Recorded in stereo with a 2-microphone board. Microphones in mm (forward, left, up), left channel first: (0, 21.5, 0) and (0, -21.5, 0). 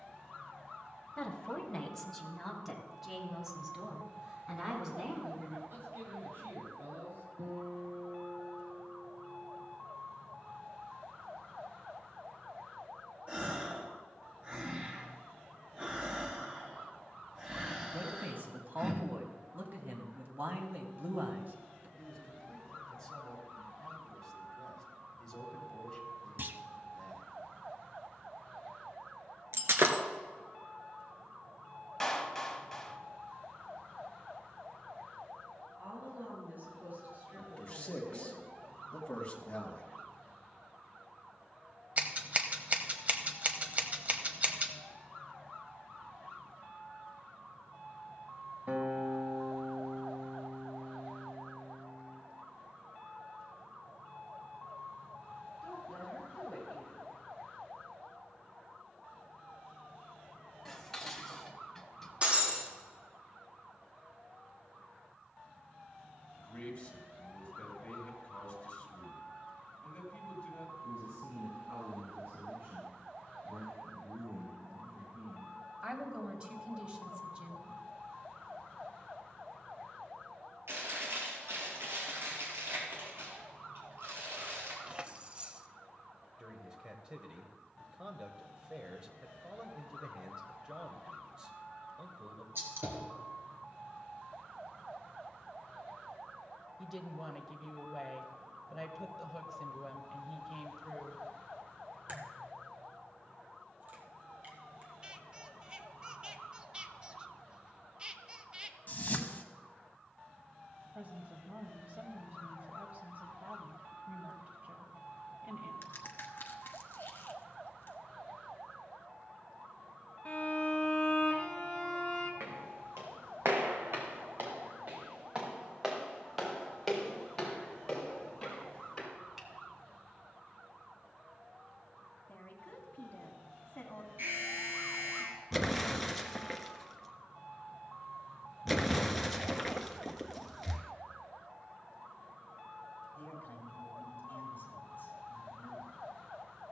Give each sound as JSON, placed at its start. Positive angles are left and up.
{"t": 1.2, "sound": "a woman speaking", "side_deg": 25, "distance_m": 1.7}
{"t": 5.7, "sound": "a man speaking", "side_deg": -70, "distance_m": 5.0}
{"t": 7.4, "sound": "a guitar", "side_deg": -80, "distance_m": 2.5}
{"t": 13.3, "sound": "a gasp", "side_deg": -30, "distance_m": 3.0}
{"t": 17.9, "sound": "a man speaking", "side_deg": -50, "distance_m": 1.7}
{"t": 22.0, "sound": "a man speaking", "side_deg": 15, "distance_m": 2.5}
{"t": 26.4, "sound": "a clunk", "side_deg": -50, "distance_m": 0.5}
{"t": 29.5, "sound": "breaking glass", "side_deg": -80, "distance_m": 1.2}
{"t": 32.0, "sound": "a clap", "side_deg": 10, "distance_m": 1.1}
{"t": 35.8, "sound": "a woman speaking", "side_deg": -50, "distance_m": 5.5}
{"t": 37.4, "sound": "a man speaking", "side_deg": 25, "distance_m": 2.0}
{"t": 42.0, "sound": "scissors", "side_deg": -40, "distance_m": 1.1}
{"t": 48.7, "sound": "a guitar", "side_deg": -45, "distance_m": 1.7}
{"t": 55.6, "sound": "a woman speaking", "side_deg": -5, "distance_m": 5.0}
{"t": 60.6, "sound": "dishes clattering", "side_deg": 5, "distance_m": 1.3}
{"t": 62.2, "sound": "breaking glass", "side_deg": -30, "distance_m": 5.0}
{"t": 66.3, "sound": "a man speaking", "side_deg": 30, "distance_m": 2.5}
{"t": 70.8, "sound": "a man speaking", "side_deg": -75, "distance_m": 4.5}
{"t": 75.8, "sound": "a woman speaking", "side_deg": -25, "distance_m": 1.9}
{"t": 80.7, "sound": "chewing", "side_deg": -80, "distance_m": 4.0}
{"t": 84.8, "sound": "keys jangling", "side_deg": -25, "distance_m": 0.6}
{"t": 86.4, "sound": "a man speaking", "side_deg": -20, "distance_m": 0.9}
{"t": 92.5, "sound": "a gunshot", "side_deg": -65, "distance_m": 2.5}
{"t": 96.8, "sound": "a woman speaking", "side_deg": 0, "distance_m": 1.1}
{"t": 102.1, "sound": "a crack", "side_deg": -40, "distance_m": 1.4}
{"t": 105.0, "sound": "a squeak", "side_deg": -20, "distance_m": 0.6}
{"t": 108.9, "sound": "a whoosh", "side_deg": 45, "distance_m": 0.9}
{"t": 111.0, "sound": "a woman speaking", "side_deg": -40, "distance_m": 1.5}
{"t": 115.8, "sound": "a crack", "side_deg": 65, "distance_m": 1.0}
{"t": 120.2, "sound": "a violin", "side_deg": 30, "distance_m": 2.0}
{"t": 122.4, "sound": "footsteps", "side_deg": -75, "distance_m": 4.0}
{"t": 129.4, "sound": "a finger snap", "side_deg": -5, "distance_m": 1.6}
{"t": 132.3, "sound": "a woman speaking", "side_deg": 50, "distance_m": 1.8}
{"t": 134.2, "sound": "an alarm", "side_deg": -60, "distance_m": 3.5}
{"t": 135.5, "sound": "an explosion", "side_deg": 0, "distance_m": 1.1}
{"t": 140.7, "sound": "breathing", "side_deg": 0, "distance_m": 1.1}
{"t": 143.2, "sound": "a man speaking", "side_deg": 50, "distance_m": 2.0}